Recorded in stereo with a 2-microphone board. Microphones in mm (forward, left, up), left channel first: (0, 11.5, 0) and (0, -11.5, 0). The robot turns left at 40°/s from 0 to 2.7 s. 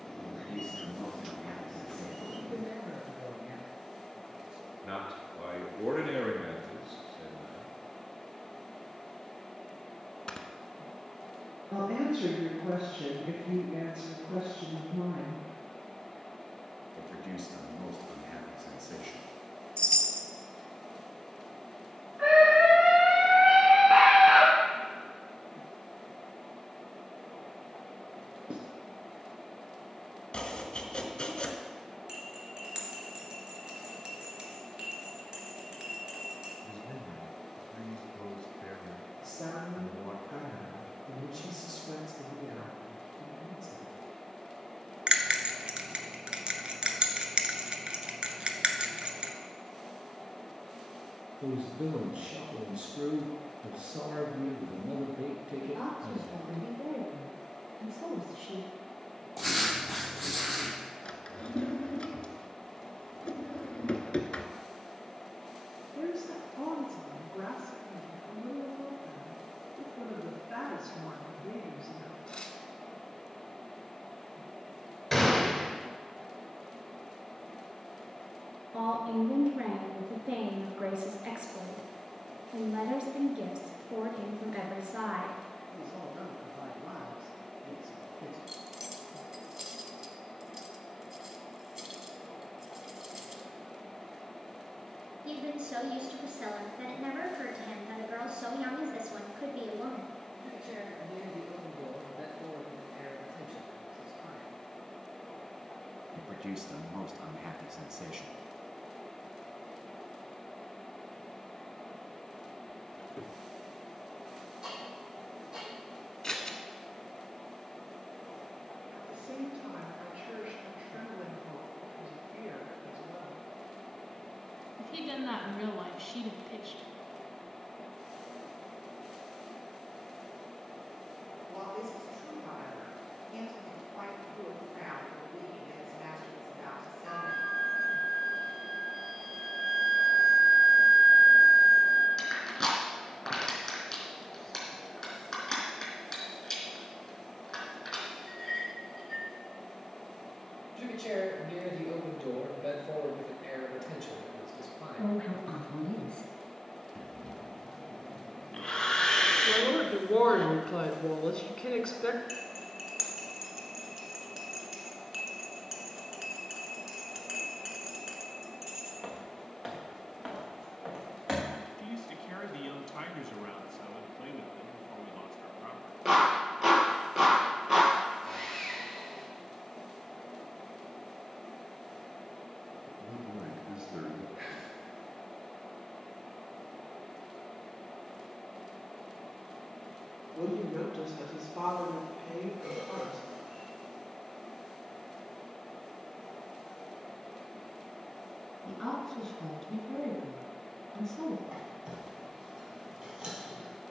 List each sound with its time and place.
0.2 s a man speaking: 65° left, 3.5 m; by 2.1 s 10° right, 3.5 m
2.2 s a man speaking: 30° right (ahead or behind), 3 m; by 4.7 s 45° right (ahead or behind), 3 m
4.8 s a man speaking: 5° right (ahead or behind), 3 m
10.3 s snoring: 35° left (ahead or behind), 0.9 m
11.7 s a woman speaking: 40° right (ahead or behind), 2.5 m
16.9 s a man speaking: 10° right (ahead or behind), 2.5 m
19.8 s a chime: 50° left (ahead or behind), 0.8 m
22.2 s a scream: 45° right (ahead or behind), 1.6 m
28.5 s writing: 60° right (ahead or behind), 1.9 m
30.3 s chopping: 45° left (ahead or behind), 1.4 m
32.1 s cutlery clinking: 35° right (ahead or behind), 1.9 m
36.6 s a man speaking: 40° left (ahead or behind), 1.4 m
39.2 s a man speaking: centre (ahead or behind), 4 m
45.1 s a bell: 50° right (ahead or behind), 1.1 m
51.4 s a man speaking: 60° right (ahead or behind), 2.0 m
55.6 s a woman speaking: 30° right (ahead or behind), 3 m
59.4 s writing: 10° right (ahead or behind), 5.5 m
61.0 s a drawer: 50° left (ahead or behind), 0.9 m
66.0 s a woman speaking: 10° left (ahead or behind), 2 m
72.3 s tearing paper: 40° left (ahead or behind), 1.2 m
75.1 s a gunshot: 5° left (ahead or behind), 3 m
78.7 s a woman speaking: 55° right (ahead or behind), 2 m
85.7 s a man speaking: 45° right (ahead or behind), 2.5 m
88.5 s keys jangling: 20° right (ahead or behind), 1.0 m
95.2 s a woman speaking: 55° right (ahead or behind), 2 m
100.4 s a man speaking: 45° right (ahead or behind), 1.9 m
106.2 s a man speaking: 30° right (ahead or behind), 1.2 m
112.9 s a squeak: 40° left (ahead or behind), 1.1 m
114.6 s ticking: 35° right (ahead or behind), 4 m
116.2 s scissors: 20° left (ahead or behind), 1.5 m
118.9 s a woman speaking: 65° right (ahead or behind), 3 m
124.8 s a woman speaking: 5° left (ahead or behind), 1.2 m
131.5 s a woman speaking: 5° right (ahead or behind), 4 m
137.1 s a flute: 10° left (ahead or behind), 1.6 m
142.2 s crushing: 20° left (ahead or behind), 3.5 m
148.2 s a clink: centre (ahead or behind), 6 m
150.8 s a man speaking: centre (ahead or behind), 4 m
155.0 s a woman speaking: 40° left (ahead or behind), 1.6 m
156.9 s breathing: 35° left (ahead or behind), 1.9 m
159.5 s a woman speaking: 40° left (ahead or behind), 1.3 m
162.3 s cutlery clinking: 20° right (ahead or behind), 1.5 m
169.0 s footsteps: 15° right (ahead or behind), 2.5 m; by 171.5 s 25° right (ahead or behind), 5 m
171.8 s a man speaking: 15° left (ahead or behind), 1.1 m
176.1 s a clap: 25° right (ahead or behind), 3.5 m
178.2 s sawing: 15° left (ahead or behind), 4 m
182.9 s a man speaking: 40° right (ahead or behind), 1.8 m
184.4 s whispering: 25° right (ahead or behind), 4 m
190.3 s a woman speaking: 15° right (ahead or behind), 4 m
192.6 s a bird: 60° right (ahead or behind), 5 m
198.7 s a woman speaking: 15° left (ahead or behind), 3 m
201.4 s a squeak: 40° right (ahead or behind), 2.5 m